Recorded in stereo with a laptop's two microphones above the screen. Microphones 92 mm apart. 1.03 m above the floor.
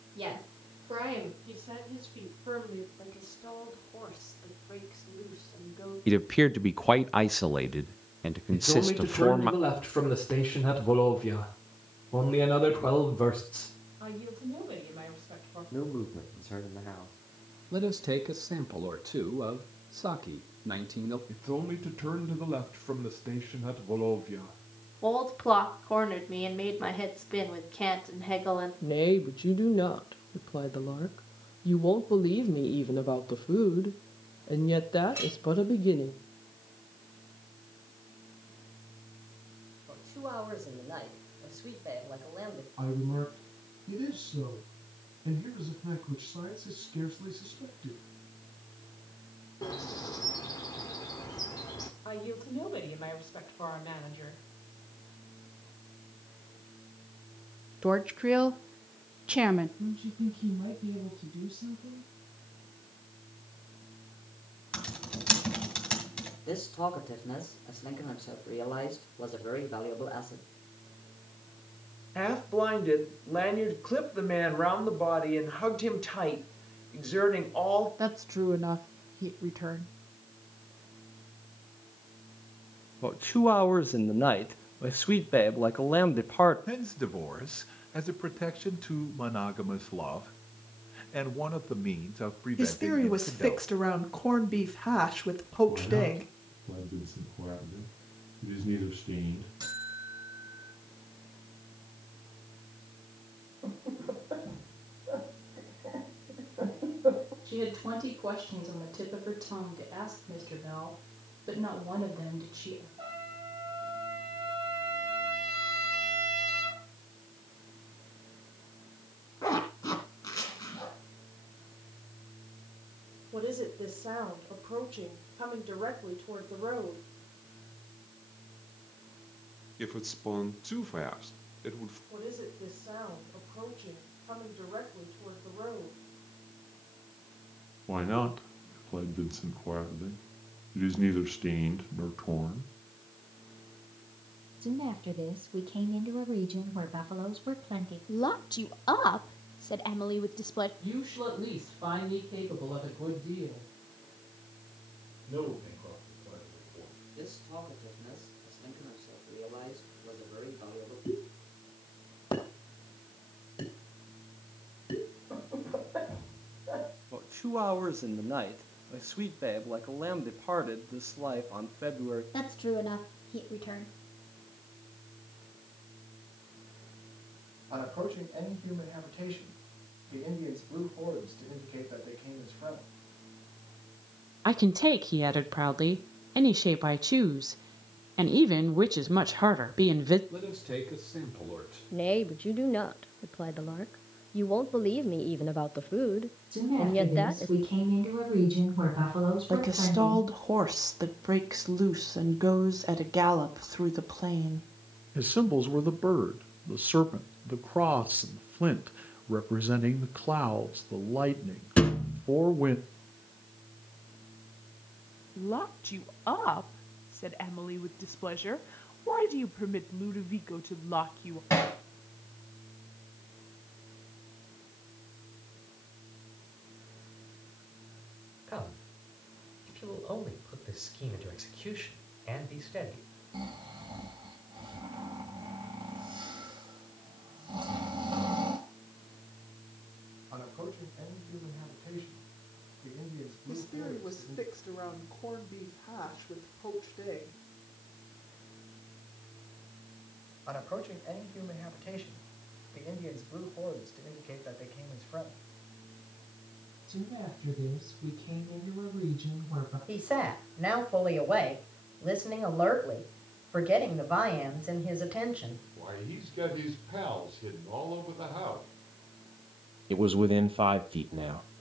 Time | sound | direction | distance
0.1 | a woman speaking | 70° right (ahead or behind) | 3.5 m
1.5 | a woman speaking | 90° right | 5 m
3.0 | a woman speaking | 30° left (ahead or behind) | 4 m
6.1 | a man speaking | centre (ahead or behind) | 0.5 m
8.5 | a man speaking | 15° left (ahead or behind) | 2.5 m
14.0 | a woman speaking | 80° right | 5.5 m
15.7 | a man speaking | 20° left (ahead or behind) | 1.8 m
17.7 | a man speaking | 45° right (ahead or behind) | 1.0 m
21.3 | a man speaking | 30° right (ahead or behind) | 0.9 m
25.0 | a woman speaking | 10° left (ahead or behind) | 3 m
28.8 | a woman speaking | 55° left (ahead or behind) | 1.0 m
35.1 | a clink | 30° right (ahead or behind) | 4 m
39.9 | a man speaking | 35° right (ahead or behind) | 2 m
42.8 | a man speaking | 60° right (ahead or behind) | 10 m
49.6 | a bird | 40° left (ahead or behind) | 2 m
52.0 | a woman speaking | 65° left (ahead or behind) | 2.5 m
57.8 | a woman speaking | 10° right (ahead or behind) | 0.7 m
59.8 | a woman speaking | 75° right (ahead or behind) | 9.5 m
64.7 | typing on a keyboard | 10° left (ahead or behind) | 2.5 m
66.5 | a man speaking | 80° left | 2.5 m
72.2 | a woman speaking | 5° left (ahead or behind) | 3.5 m
78.0 | a woman speaking | 35° right (ahead or behind) | 0.9 m
83.0 | a man speaking | 20° left (ahead or behind) | 0.7 m
86.7 | a man speaking | 10° left (ahead or behind) | 0.8 m
92.6 | a woman speaking | 5° left (ahead or behind) | 1.4 m
95.7 | a man speaking | 85° right | 9.5 m
99.6 | a buzzer | 55° right (ahead or behind) | 5.5 m
103.6 | laughter | 50° right (ahead or behind) | 1.5 m
107.5 | a woman speaking | 45° right (ahead or behind) | 4.5 m
113.0 | a trumpet | 85° right | 7.5 m
119.4 | a zipper | 35° left (ahead or behind) | 3 m
123.3 | a woman speaking | 85° right | 3.5 m
129.8 | a man speaking | centre (ahead or behind) | 1.1 m
132.1 | a woman speaking | 75° right (ahead or behind) | 5 m
137.9 | a man speaking | centre (ahead or behind) | 1.3 m
144.6 | a woman speaking | 70° right (ahead or behind) | 1.4 m
148.1 | a woman speaking | 50° left (ahead or behind) | 0.6 m
150.8 | a woman speaking | 60° right (ahead or behind) | 5 m
155.3 | a man speaking | 70° right (ahead or behind) | 4 m
157.2 | a man speaking | 85° right | 9.5 m
161.1 | a pop | 60° left (ahead or behind) | 2.5 m
165.3 | laughter | 25° right (ahead or behind) | 4 m
167.1 | a man speaking | 30° right (ahead or behind) | 1.2 m
172.3 | a woman speaking | 60° left (ahead or behind) | 2 m
177.7 | a man speaking | 85° right | 7 m
184.4 | a woman speaking | 45° right (ahead or behind) | 0.5 m
190.3 | a man speaking | 20° right (ahead or behind) | 3 m
191.9 | a woman speaking | 15° left (ahead or behind) | 0.7 m
196.5 | a woman speaking | 65° right (ahead or behind) | 4 m
199.5 | a woman speaking | 40° right (ahead or behind) | 1.5 m
205.2 | a man speaking | 15° right (ahead or behind) | 0.7 m
211.8 | a thud | 15° left (ahead or behind) | 1.2 m
215.4 | a woman speaking | 25° left (ahead or behind) | 0.8 m
221.5 | hammering | 30° left (ahead or behind) | 2.5 m
228.5 | a man speaking | 5° right (ahead or behind) | 4 m
233.3 | snoring | 60° right (ahead or behind) | 1.4 m
240.3 | a man speaking | 60° right (ahead or behind) | 5.5 m
243.5 | a woman speaking | 45° left (ahead or behind) | 3 m
250.5 | a man speaking | 5° left (ahead or behind) | 4 m
256.9 | a woman speaking | 60° right (ahead or behind) | 8.5 m
259.9 | a woman speaking | 15° right (ahead or behind) | 4.5 m
265.8 | a man speaking | 80° right | 2.5 m
269.9 | a man speaking | 75° right (ahead or behind) | 0.7 m